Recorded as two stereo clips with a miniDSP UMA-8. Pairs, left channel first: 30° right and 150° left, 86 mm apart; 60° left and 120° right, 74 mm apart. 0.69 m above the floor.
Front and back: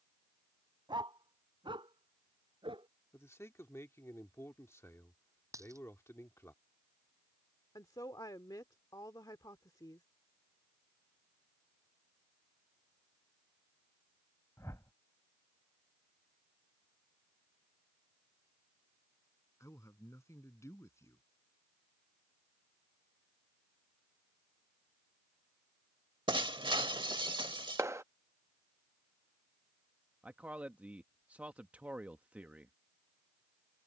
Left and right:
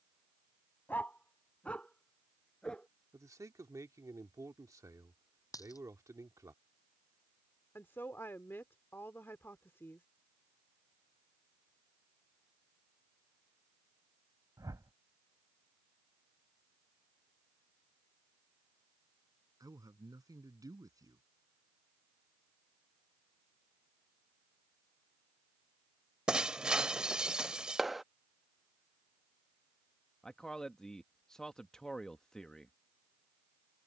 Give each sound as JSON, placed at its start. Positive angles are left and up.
{"t": 0.9, "sound": "a dog barking", "azimuth_deg": 125}
{"t": 3.1, "sound": "a man speaking", "azimuth_deg": -85}
{"t": 5.5, "sound": "a dropped coin", "azimuth_deg": 100}
{"t": 7.8, "sound": "a woman speaking", "azimuth_deg": 5}
{"t": 14.6, "sound": "a whoosh", "azimuth_deg": -85}
{"t": 19.6, "sound": "a man speaking", "azimuth_deg": -85}
{"t": 26.3, "sound": "breaking glass", "azimuth_deg": 160}
{"t": 27.8, "sound": "a clap", "azimuth_deg": 155}
{"t": 30.2, "sound": "a man speaking", "azimuth_deg": 125}